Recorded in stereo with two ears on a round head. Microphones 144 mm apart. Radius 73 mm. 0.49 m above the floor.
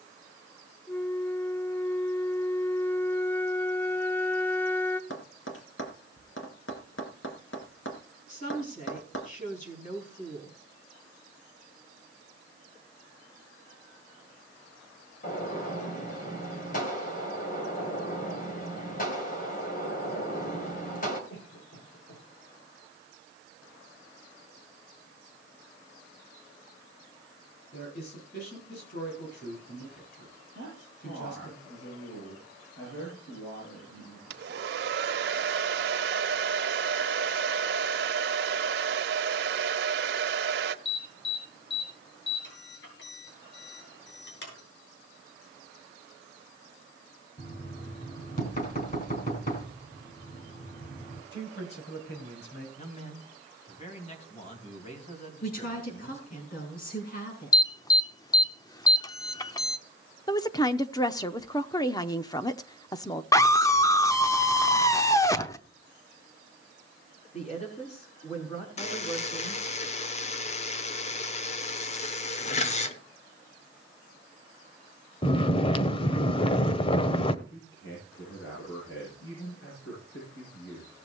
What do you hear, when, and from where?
0.9 s a flute: 10° left (ahead or behind), 0.6 m
5.1 s tapping: 75° left (ahead or behind), 3 m
8.3 s a woman speaking: 45° left (ahead or behind), 4.5 m
15.2 s a gunshot: 50° left (ahead or behind), 3 m
21.3 s a cough: 65° left (ahead or behind), 9.5 m
27.7 s a man speaking: 55° left (ahead or behind), 10 m
30.6 s a man speaking: 80° left, 9.5 m
34.3 s a hair dryer: 65° right (ahead or behind), 0.9 m
40.9 s an alarm: 65° left (ahead or behind), 6.5 m
47.4 s knocking: 45° left (ahead or behind), 3 m
51.3 s a man speaking: 65° left (ahead or behind), 4 m
52.8 s a man speaking: 40° left (ahead or behind), 3 m
55.4 s a woman speaking: 55° left (ahead or behind), 5.5 m
57.5 s an alarm: 20° left (ahead or behind), 0.6 m
60.3 s a woman speaking: 20° left (ahead or behind), 0.7 m
63.3 s a scream: 20° left (ahead or behind), 0.8 m
67.3 s a woman speaking: 40° left (ahead or behind), 5 m
68.8 s a buzzer: 40° left (ahead or behind), 0.9 m
75.2 s snoring: 30° left (ahead or behind), 0.7 m
77.5 s a man speaking: 80° left, 8.5 m